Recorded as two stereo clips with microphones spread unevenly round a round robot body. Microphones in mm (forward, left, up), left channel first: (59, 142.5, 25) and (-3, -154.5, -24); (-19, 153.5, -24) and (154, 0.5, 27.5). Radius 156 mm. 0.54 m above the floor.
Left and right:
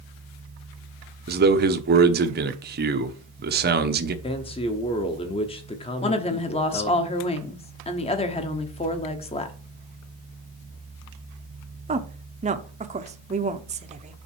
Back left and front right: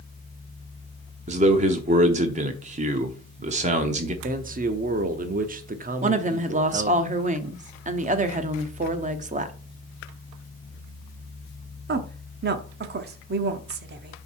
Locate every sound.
1.3 s a man speaking: 105° right, 0.8 m
4.2 s a man speaking: 5° left, 0.9 m
6.0 s a woman speaking: 10° left, 1.0 m
11.9 s a woman speaking: 75° right, 0.8 m